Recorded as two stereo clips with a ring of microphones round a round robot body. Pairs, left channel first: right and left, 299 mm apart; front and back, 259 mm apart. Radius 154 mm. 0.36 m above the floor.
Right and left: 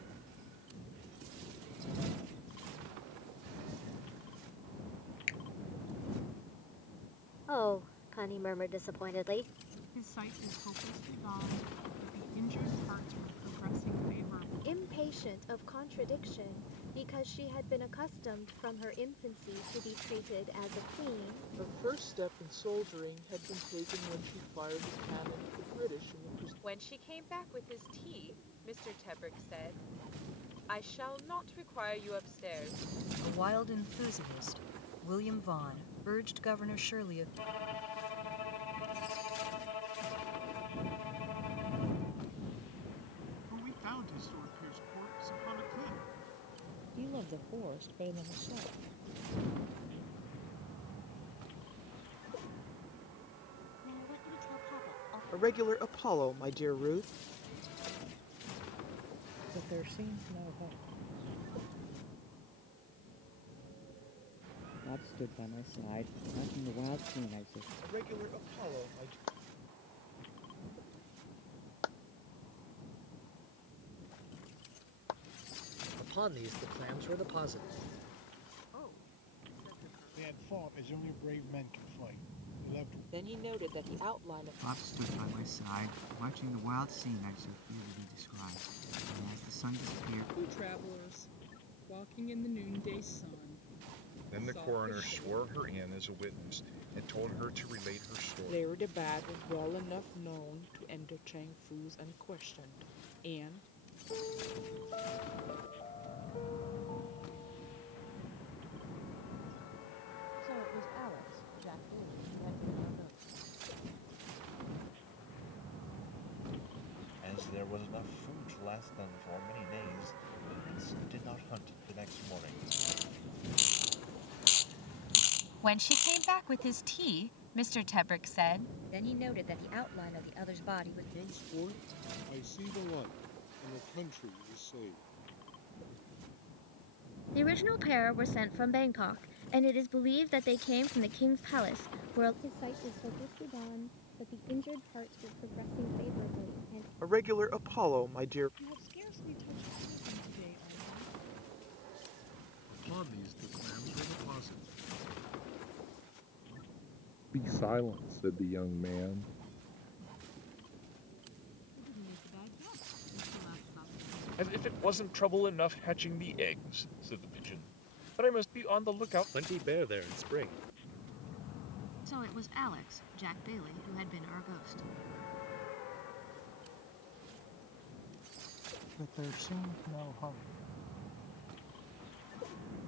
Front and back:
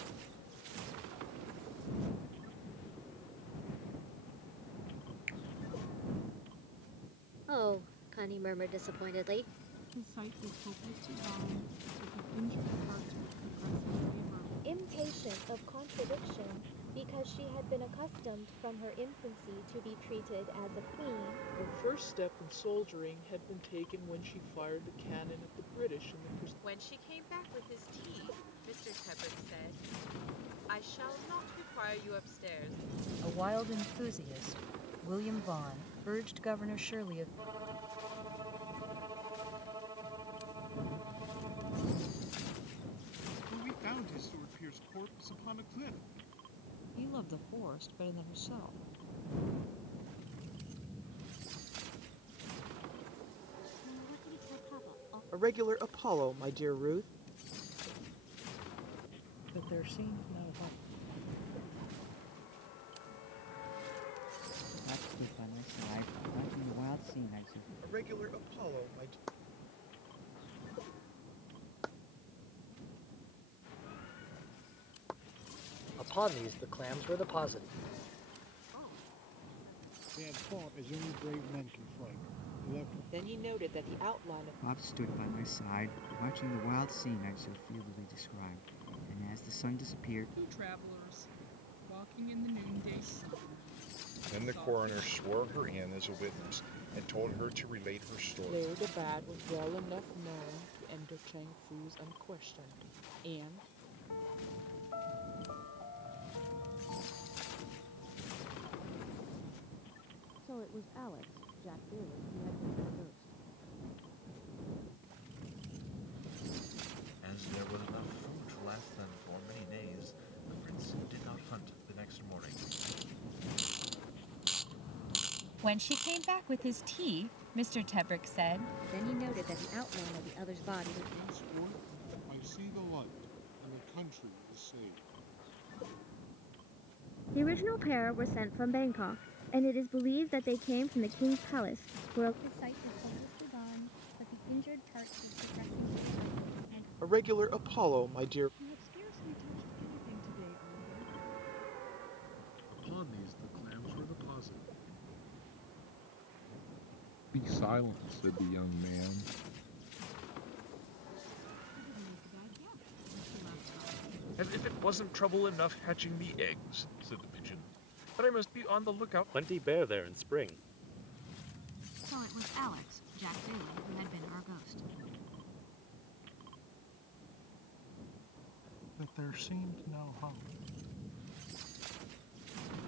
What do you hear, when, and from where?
5.3 s a finger snap: 95° right
7.5 s a woman speaking: 170° right
9.9 s a woman speaking: 105° right
14.6 s a woman speaking: 120° right
21.6 s a woman speaking: 25° left
26.6 s a woman speaking: 5° right
33.2 s a woman speaking: 95° right
37.4 s a violin: 100° right
43.5 s a man speaking: 50° left
47.0 s a woman speaking: 25° left
53.8 s a woman speaking: 50° right
55.3 s a man speaking: 140° right
59.5 s a man speaking: 30° left
64.8 s a man speaking: 20° right
67.8 s a man speaking: 150° left
69.3 s chopping: 90° right
76.0 s a man speaking: 80° left
78.7 s a woman speaking: 40° right
80.2 s a man speaking: 90° right
83.1 s a woman speaking: 145° left
84.6 s a man speaking: 55° left
90.4 s a woman speaking: 160° right
94.3 s a man speaking: 130° left
98.5 s a woman speaking: 130° right
104.1 s a piano: 20° right
110.4 s a woman speaking: 85° right
117.2 s a man speaking: 30° right
122.7 s a rattle: 90° right
125.6 s a woman speaking: 115° right
128.9 s a woman speaking: 90° right
131.1 s a man speaking: 150° right
137.3 s a woman speaking: 85° right
142.4 s a woman speaking: 15° right
147.0 s a man speaking: 155° left
148.6 s a woman speaking: 120° right
152.7 s a man speaking: 50° right
157.3 s a man speaking: 5° right
161.8 s a woman speaking: 135° right
164.4 s a man speaking: 30° right
169.3 s a man speaking: 100° left
172.1 s a woman speaking: 140° right
179.0 s a man speaking: 15° right